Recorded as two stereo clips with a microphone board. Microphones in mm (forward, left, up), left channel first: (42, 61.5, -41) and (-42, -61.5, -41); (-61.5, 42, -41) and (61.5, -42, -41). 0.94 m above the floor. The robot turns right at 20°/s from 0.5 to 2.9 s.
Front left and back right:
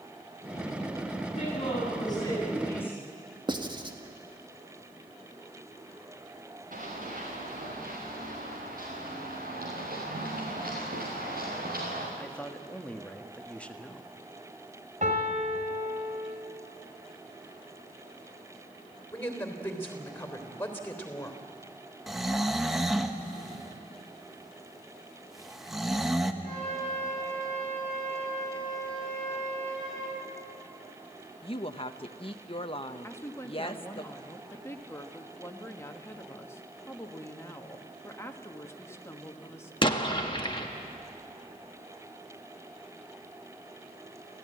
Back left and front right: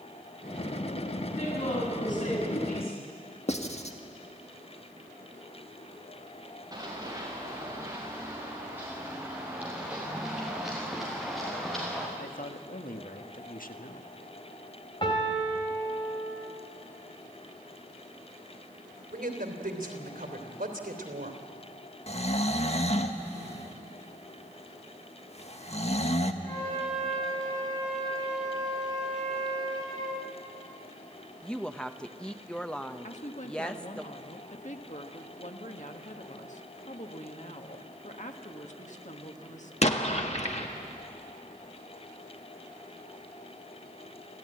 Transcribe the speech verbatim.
We need them things from the cupboard. Let's get to work. You will have to eat your line. As we went yes, down the aisle, a big bird was wandering out ahead of us, probably an owl, for afterwards we stumbled on a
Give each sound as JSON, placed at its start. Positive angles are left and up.
{"t": 1.3, "sound": "a woman speaking", "azimuth_deg": 100, "distance_m": 7.5}
{"t": 3.5, "sound": "writing", "azimuth_deg": 180, "distance_m": 1.5}
{"t": 6.7, "sound": "running footsteps", "azimuth_deg": -100, "distance_m": 6.0}
{"t": 12.2, "sound": "a man speaking", "azimuth_deg": 135, "distance_m": 1.4}
{"t": 15.0, "sound": "a piano", "azimuth_deg": -160, "distance_m": 4.5}
{"t": 19.1, "sound": "a woman speaking", "azimuth_deg": -20, "distance_m": 3.0}
{"t": 22.1, "sound": "snoring", "azimuth_deg": 150, "distance_m": 1.2}
{"t": 26.4, "sound": "a flute", "azimuth_deg": -160, "distance_m": 9.5}
{"t": 31.4, "sound": "a woman speaking", "azimuth_deg": 65, "distance_m": 0.8}
{"t": 33.0, "sound": "a woman speaking", "azimuth_deg": 125, "distance_m": 1.6}
{"t": 39.8, "sound": "an explosion", "azimuth_deg": 110, "distance_m": 1.5}